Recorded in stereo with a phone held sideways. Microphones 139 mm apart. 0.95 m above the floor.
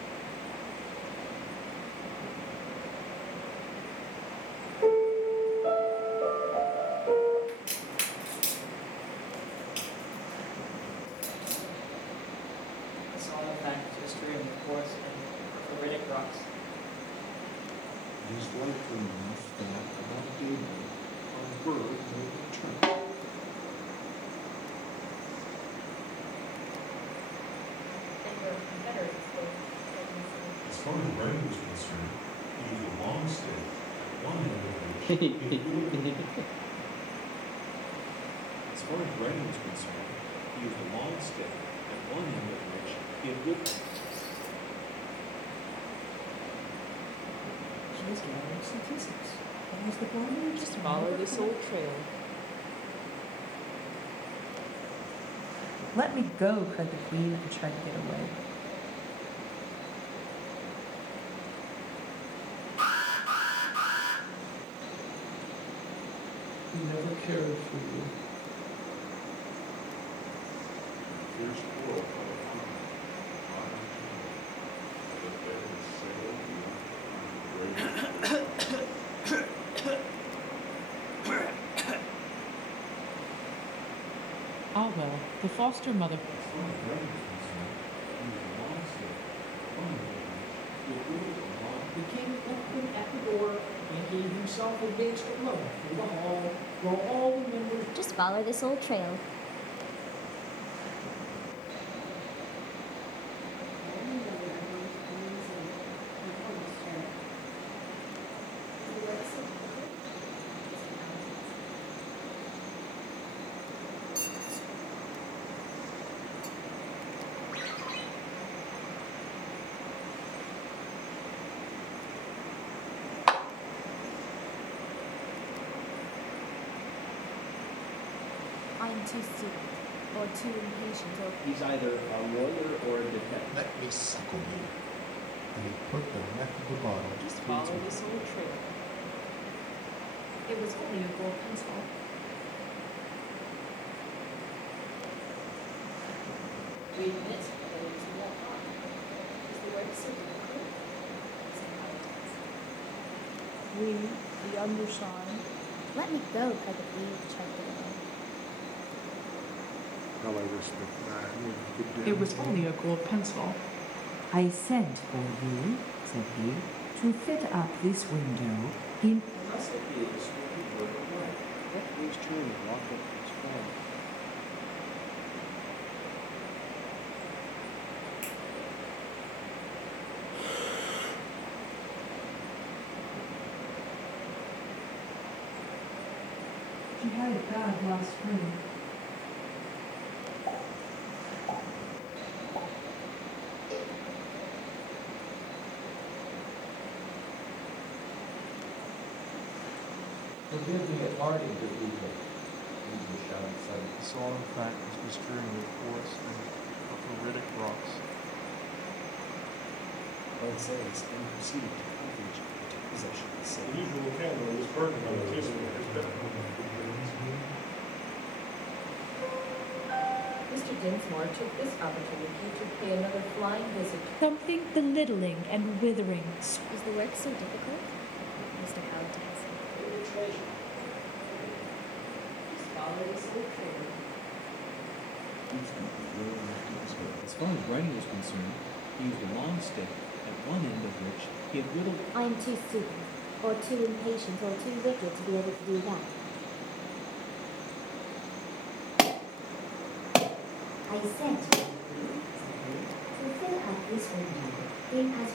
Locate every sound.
4.8 s a piano: 35° right (ahead or behind), 4.5 m
7.5 s a crack: 10° right (ahead or behind), 6 m
13.2 s a man speaking: 30° left (ahead or behind), 3 m
18.2 s a man speaking: 50° left (ahead or behind), 1.7 m
22.8 s a snare drum: 10° left (ahead or behind), 1.2 m
28.2 s a woman speaking: 70° left (ahead or behind), 4 m
30.6 s a man speaking: 50° left (ahead or behind), 4 m
35.0 s laughter: 30° left (ahead or behind), 0.9 m
38.7 s a man speaking: 70° left (ahead or behind), 1.8 m
43.6 s cutlery clinking: 35° left (ahead or behind), 2.5 m
47.9 s a man speaking: 45° left (ahead or behind), 1.2 m
50.6 s a woman speaking: 35° right (ahead or behind), 0.7 m
56.0 s a woman speaking: 15° right (ahead or behind), 0.9 m
62.8 s an alarm: 40° right (ahead or behind), 3 m
66.7 s a woman speaking: 75° left (ahead or behind), 2.5 m
71.1 s a man speaking: 55° left (ahead or behind), 2.5 m
77.8 s a cough: 5° left (ahead or behind), 0.8 m
84.8 s a woman speaking: 50° right (ahead or behind), 0.5 m
86.3 s a man speaking: 35° right (ahead or behind), 2 m
92.0 s a man speaking: 35° right (ahead or behind), 2.5 m
98.0 s a woman speaking: 30° left (ahead or behind), 0.6 m
103.8 s a woman speaking: 25° right (ahead or behind), 6.5 m
108.8 s a woman speaking: 20° left (ahead or behind), 4.5 m
114.2 s a squeak: 30° right (ahead or behind), 0.9 m
117.5 s a ringtone: 15° left (ahead or behind), 2.5 m
123.3 s a clap: centre (ahead or behind), 1.3 m
128.8 s a woman speaking: 25° left (ahead or behind), 0.6 m
131.4 s a man speaking: 65° left (ahead or behind), 0.9 m
133.5 s a man speaking: 35° right (ahead or behind), 1.0 m
137.2 s a woman speaking: 55° left (ahead or behind), 1.0 m
140.5 s a woman speaking: 10° left (ahead or behind), 2.5 m
146.9 s a man speaking: 60° left (ahead or behind), 2.5 m
149.5 s a woman speaking: 80° left, 3 m
153.7 s a woman speaking: 15° left (ahead or behind), 1.1 m
155.9 s a woman speaking: 25° left (ahead or behind), 0.6 m
160.2 s a man speaking: 15° right (ahead or behind), 0.6 m
162.1 s a woman speaking: 5° left (ahead or behind), 1.3 m
164.3 s a woman speaking: 15° right (ahead or behind), 0.9 m
169.3 s a man speaking: 30° right (ahead or behind), 6 m
171.7 s a man speaking: 55° left (ahead or behind), 0.7 m
178.2 s a finger snap: 10° right (ahead or behind), 4 m
180.3 s breathing: 40° left (ahead or behind), 2.5 m
187.0 s a woman speaking: 20° right (ahead or behind), 6.5 m
190.5 s a pop: 90° left, 1.5 m
193.7 s a cowbell: 70° left (ahead or behind), 2.5 m
200.5 s a man speaking: 35° right (ahead or behind), 6 m
204.0 s a man speaking: 30° right (ahead or behind), 0.6 m
210.4 s a man speaking: 50° left (ahead or behind), 1.3 m
213.6 s a man speaking: 10° right (ahead or behind), 5 m
215.0 s a man speaking: 60° left (ahead or behind), 3.5 m
219.2 s a piano: 10° right (ahead or behind), 5 m
220.5 s a woman speaking: 15° right (ahead or behind), 2.5 m
224.2 s a woman speaking: 55° left (ahead or behind), 0.5 m
226.7 s a woman speaking: 70° left (ahead or behind), 0.6 m
229.7 s a man speaking: centre (ahead or behind), 5 m
232.5 s a woman speaking: 35° left (ahead or behind), 2.5 m
235.5 s a man speaking: 50° left (ahead or behind), 1.1 m
237.2 s a man speaking: 65° left (ahead or behind), 0.7 m
242.1 s a woman speaking: 30° right (ahead or behind), 0.6 m
249.0 s an alarm: 5° right (ahead or behind), 1.3 m
250.9 s a woman speaking: 20° right (ahead or behind), 3 m